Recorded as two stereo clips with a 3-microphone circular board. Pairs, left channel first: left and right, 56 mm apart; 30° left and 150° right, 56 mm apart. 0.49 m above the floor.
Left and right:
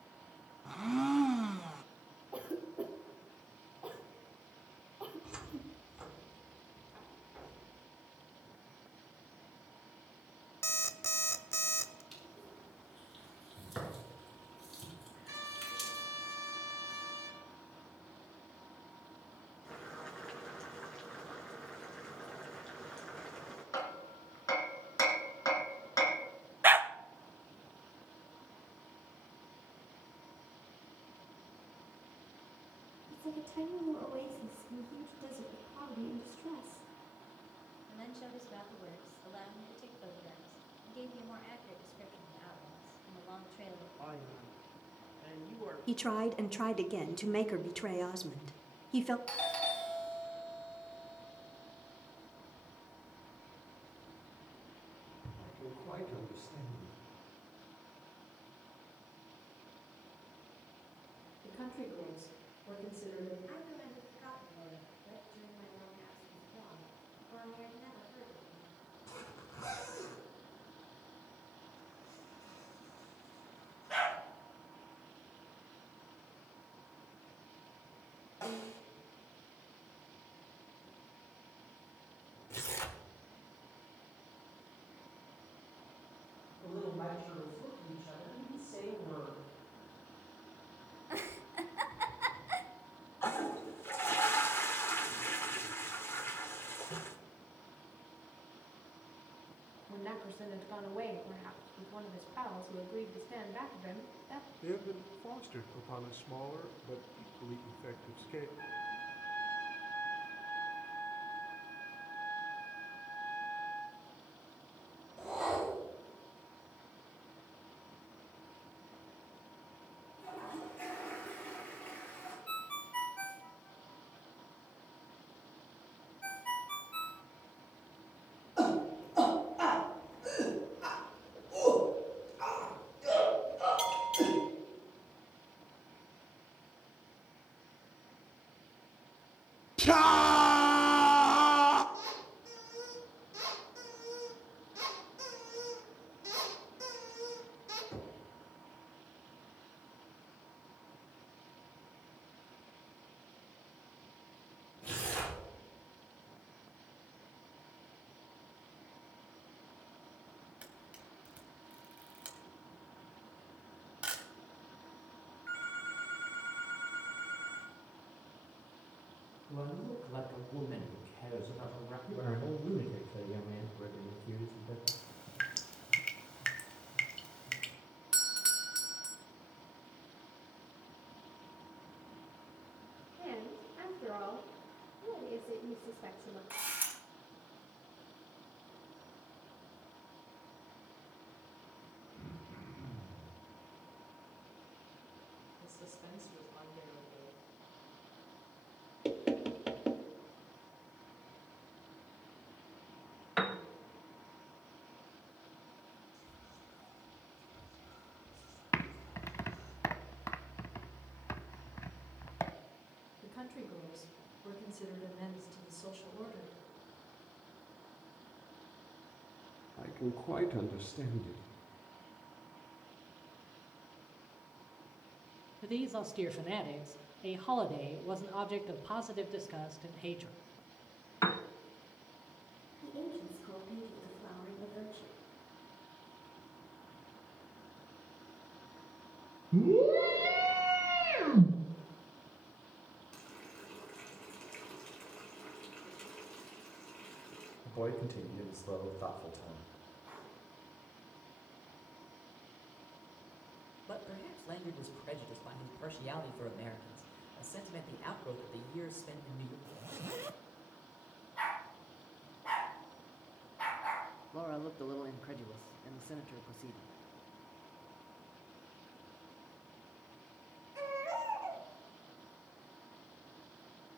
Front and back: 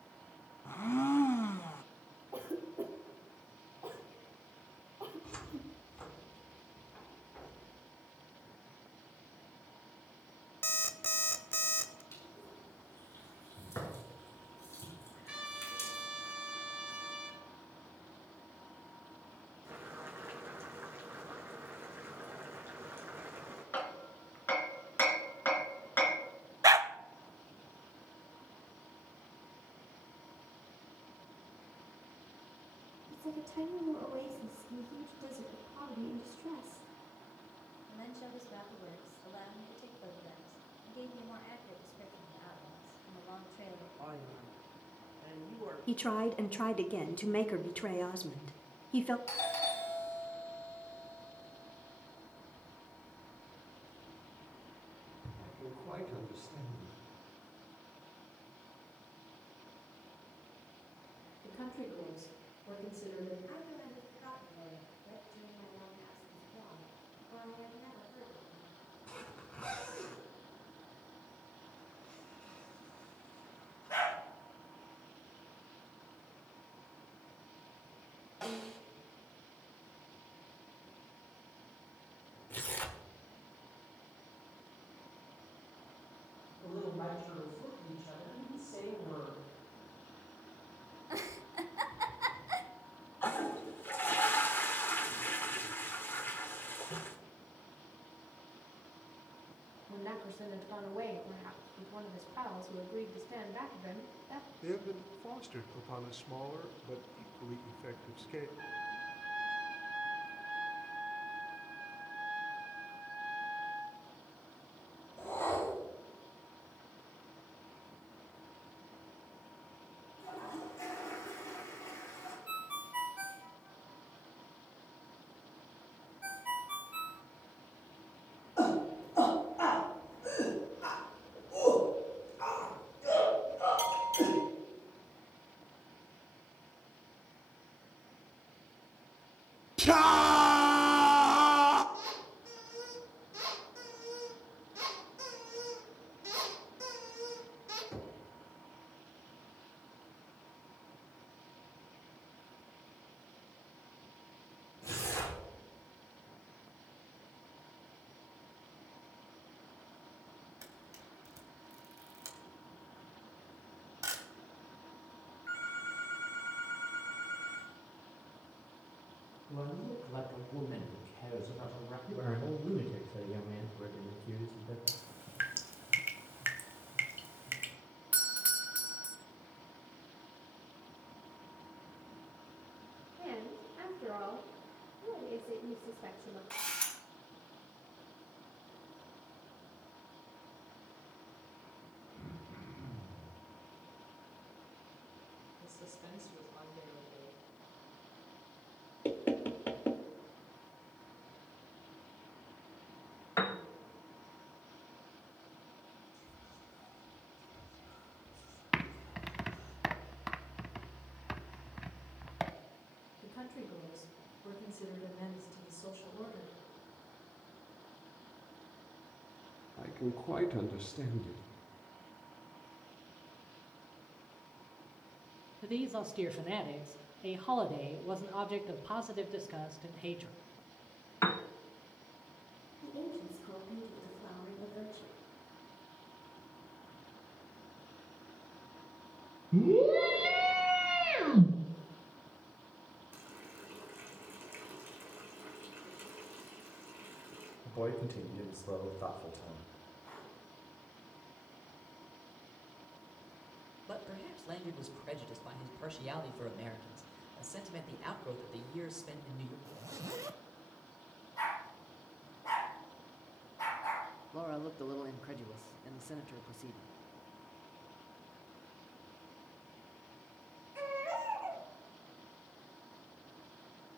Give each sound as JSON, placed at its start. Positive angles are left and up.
{"t": 0.7, "sound": "a blender", "azimuth_deg": -5, "distance_m": 0.6}
{"t": 2.3, "sound": "a cough", "azimuth_deg": -150, "distance_m": 1.5}
{"t": 5.2, "sound": "a cupboard door", "azimuth_deg": -30, "distance_m": 1.4}
{"t": 10.6, "sound": "an alarm clock", "azimuth_deg": 70, "distance_m": 0.8}
{"t": 12.1, "sound": "crushing", "azimuth_deg": 0, "distance_m": 6.5}
{"t": 15.3, "sound": "a trumpet", "azimuth_deg": -80, "distance_m": 3.5}
{"t": 19.6, "sound": "boiling", "azimuth_deg": 165, "distance_m": 3.5}
{"t": 23.7, "sound": "hammering", "azimuth_deg": 80, "distance_m": 2.5}
{"t": 26.6, "sound": "a dog barking", "azimuth_deg": -145, "distance_m": 0.6}
{"t": 33.1, "sound": "a woman speaking", "azimuth_deg": -140, "distance_m": 4.0}
{"t": 37.9, "sound": "a woman speaking", "azimuth_deg": 10, "distance_m": 3.0}
{"t": 44.0, "sound": "a man speaking", "azimuth_deg": -150, "distance_m": 3.0}
{"t": 45.9, "sound": "a woman speaking", "azimuth_deg": 15, "distance_m": 0.9}
{"t": 49.3, "sound": "a doorbell", "azimuth_deg": 25, "distance_m": 1.8}
{"t": 55.4, "sound": "a man speaking", "azimuth_deg": 130, "distance_m": 5.0}
{"t": 61.4, "sound": "a woman speaking", "azimuth_deg": 45, "distance_m": 8.5}
{"t": 63.5, "sound": "a woman speaking", "azimuth_deg": 20, "distance_m": 7.5}
{"t": 69.1, "sound": "a zipper", "azimuth_deg": 100, "distance_m": 3.5}
{"t": 73.9, "sound": "a dog barking", "azimuth_deg": 10, "distance_m": 6.5}
{"t": 78.4, "sound": "a snare drum", "azimuth_deg": 115, "distance_m": 3.5}
{"t": 82.5, "sound": "tearing paper", "azimuth_deg": 75, "distance_m": 1.4}
{"t": 86.6, "sound": "a woman speaking", "azimuth_deg": 40, "distance_m": 8.0}
{"t": 91.1, "sound": "a giggle", "azimuth_deg": -135, "distance_m": 0.8}
{"t": 93.2, "sound": "a toilet flushing", "azimuth_deg": 65, "distance_m": 1.1}
{"t": 99.9, "sound": "a woman speaking", "azimuth_deg": -145, "distance_m": 4.0}
{"t": 104.6, "sound": "a man speaking", "azimuth_deg": 115, "distance_m": 1.3}
{"t": 108.6, "sound": "a trumpet", "azimuth_deg": 140, "distance_m": 5.0}
{"t": 115.2, "sound": "a whoosh", "azimuth_deg": -5, "distance_m": 7.5}
{"t": 120.2, "sound": "a toilet flushing", "azimuth_deg": 30, "distance_m": 6.5}
{"t": 122.5, "sound": "a ringtone", "azimuth_deg": 155, "distance_m": 0.8}
{"t": 128.6, "sound": "a shout", "azimuth_deg": -5, "distance_m": 8.0}
{"t": 133.8, "sound": "a bell", "azimuth_deg": -165, "distance_m": 5.0}
{"t": 139.8, "sound": "a scream", "azimuth_deg": 145, "distance_m": 0.7}
{"t": 141.9, "sound": "a squeak", "azimuth_deg": -115, "distance_m": 4.0}
{"t": 147.9, "sound": "knocking", "azimuth_deg": 120, "distance_m": 3.0}
{"t": 154.8, "sound": "tearing paper", "azimuth_deg": 25, "distance_m": 7.5}
{"t": 160.6, "sound": "a camera shutter", "azimuth_deg": -155, "distance_m": 2.0}
{"t": 165.5, "sound": "a phone ringing", "azimuth_deg": 45, "distance_m": 6.0}
{"t": 169.5, "sound": "a woman speaking", "azimuth_deg": 45, "distance_m": 4.0}
{"t": 172.1, "sound": "a man speaking", "azimuth_deg": 110, "distance_m": 2.5}
{"t": 174.9, "sound": "dripping", "azimuth_deg": 160, "distance_m": 1.1}
{"t": 178.1, "sound": "a doorbell", "azimuth_deg": -155, "distance_m": 1.3}
{"t": 183.2, "sound": "a woman speaking", "azimuth_deg": -125, "distance_m": 3.0}
{"t": 186.5, "sound": "a camera shutter", "azimuth_deg": -40, "distance_m": 3.5}
{"t": 192.2, "sound": "throat clearing", "azimuth_deg": 55, "distance_m": 6.5}
{"t": 195.6, "sound": "a woman speaking", "azimuth_deg": -125, "distance_m": 4.5}
{"t": 199.1, "sound": "knocking", "azimuth_deg": -15, "distance_m": 1.1}
{"t": 203.4, "sound": "a piano", "azimuth_deg": 0, "distance_m": 1.2}
{"t": 206.1, "sound": "whispering", "azimuth_deg": 60, "distance_m": 6.5}
{"t": 208.7, "sound": "typing on a keyboard", "azimuth_deg": 120, "distance_m": 0.7}
{"t": 213.2, "sound": "a woman speaking", "azimuth_deg": 0, "distance_m": 5.0}
{"t": 219.8, "sound": "a man speaking", "azimuth_deg": 80, "distance_m": 1.0}
{"t": 225.6, "sound": "a man speaking", "azimuth_deg": -135, "distance_m": 1.2}
{"t": 231.2, "sound": "a piano", "azimuth_deg": 65, "distance_m": 0.9}
{"t": 232.8, "sound": "a woman speaking", "azimuth_deg": 35, "distance_m": 7.0}
{"t": 239.5, "sound": "a scream", "azimuth_deg": -80, "distance_m": 3.5}
{"t": 243.1, "sound": "a running tap", "azimuth_deg": 165, "distance_m": 3.0}
{"t": 247.7, "sound": "a man speaking", "azimuth_deg": 65, "distance_m": 2.5}
{"t": 250.0, "sound": "breathing", "azimuth_deg": -30, "distance_m": 4.0}
{"t": 253.9, "sound": "a man speaking", "azimuth_deg": 135, "distance_m": 2.0}
{"t": 259.6, "sound": "a zipper", "azimuth_deg": -130, "distance_m": 0.8}
{"t": 261.4, "sound": "a dog barking", "azimuth_deg": 25, "distance_m": 5.5}
{"t": 264.3, "sound": "a man speaking", "azimuth_deg": 100, "distance_m": 0.7}
{"t": 270.8, "sound": "a baby crying", "azimuth_deg": -110, "distance_m": 3.5}